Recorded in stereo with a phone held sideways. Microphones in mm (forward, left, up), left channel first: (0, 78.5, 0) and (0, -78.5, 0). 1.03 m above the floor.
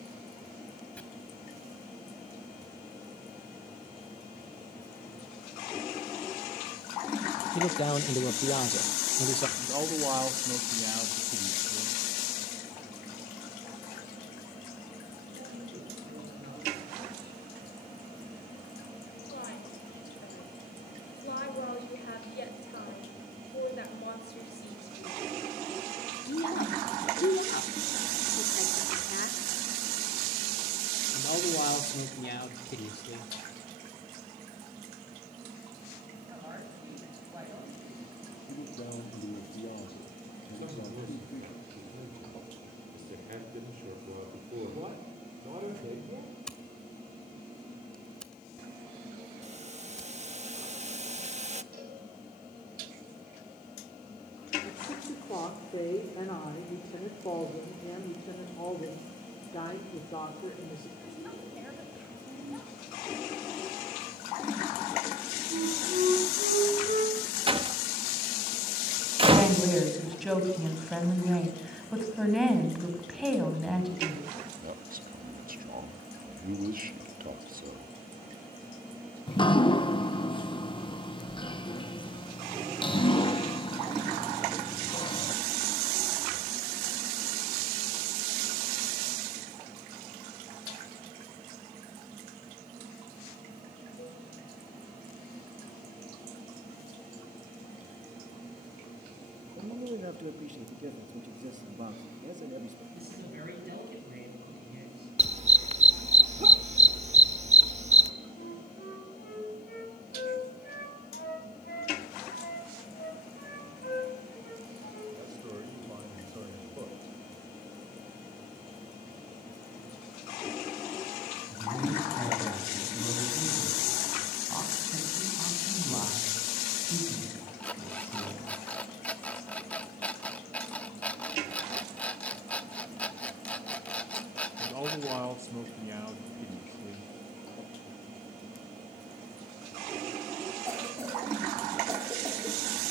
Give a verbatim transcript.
He looked down into a piazza, and he saw... And all the while smoking out peacefully. Fly. Fly while you have yet time, before that monster sees you. Yeah, yeah, he said to the cat. And all the while smoking out piteously. Down into a piazza, and he saw Mister Cat didn't show up before. What? Not okay yet? At six o'clock, they and I, Lieutenant Baldwin and Lieutenant Alden, dined with Doctor and Missus Liz was joking in a friendly way, but Fernand looked pale and agitated. That was strong. You wish you could talk so. We have to appreciate the difference which exists in boxing, as in every sport. This is a very delicate way of looking at it. That story is mine and Sawyer book. All the while smoking out peacefully.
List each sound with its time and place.
1.0 s chopping: 10° left (ahead or behind), 3 m
7.5 s a man speaking: 35° left (ahead or behind), 0.6 m
9.6 s a man speaking: 25° right (ahead or behind), 1.6 m
15.3 s a man speaking: 75° right (ahead or behind), 9 m
19.3 s a woman speaking: 85° left, 4.5 m
26.2 s a woman speaking: 80° left, 2 m
31.1 s a man speaking: 85° left, 2 m
36.2 s a woman speaking: 20° right (ahead or behind), 8 m
38.5 s a man speaking: 65° left (ahead or behind), 1.9 m
40.5 s a man speaking: 60° right (ahead or behind), 3.5 m
44.7 s a man speaking: 40° right (ahead or behind), 4 m
46.5 s scissors: 5° left (ahead or behind), 1.8 m
49.4 s boiling: 45° right (ahead or behind), 1.0 m
51.7 s a cowbell: 65° right (ahead or behind), 7 m
54.6 s a woman speaking: 30° left (ahead or behind), 3 m
61.0 s a woman speaking: centre (ahead or behind), 5.5 m
65.5 s a flute: 55° right (ahead or behind), 10 m
67.5 s a door slam: 35° right (ahead or behind), 0.9 m
69.3 s a woman speaking: centre (ahead or behind), 6 m
74.6 s a man speaking: 60° right (ahead or behind), 1.9 m
79.3 s dripping: 30° left (ahead or behind), 0.7 m
94.0 s a cowbell: 75° left (ahead or behind), 3.5 m
99.6 s a man speaking: 50° right (ahead or behind), 1.9 m
102.9 s a man speaking: 70° right (ahead or behind), 9 m
105.2 s a dog barking: 40° right (ahead or behind), 1.0 m
108.4 s a flute: 75° left (ahead or behind), 7 m
115.2 s a man speaking: 25° right (ahead or behind), 5 m
121.5 s a woman speaking: 15° left (ahead or behind), 9.5 m
127.6 s an alarm clock: 10° left (ahead or behind), 1.2 m
134.6 s a man speaking: 15° right (ahead or behind), 1.5 m
140.7 s a cough: 15° right (ahead or behind), 3.5 m